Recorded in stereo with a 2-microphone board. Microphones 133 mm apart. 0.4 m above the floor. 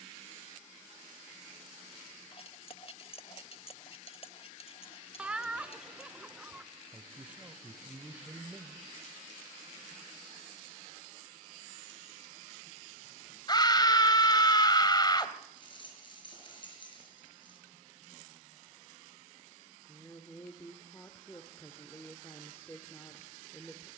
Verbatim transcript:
Take yourself if you wish to live. There will be hot work presently if I mistake not in the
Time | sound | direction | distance
2.3 | cutlery clinking | 45° left (ahead or behind) | 1.0 m
5.2 | laughter | 10° right (ahead or behind) | 0.9 m
6.9 | a man speaking | 10° right (ahead or behind) | 1.3 m
13.5 | a scream | 30° left (ahead or behind) | 1.6 m
15.6 | a rattle | 35° left (ahead or behind) | 6 m
19.9 | a woman speaking | 20° left (ahead or behind) | 1.4 m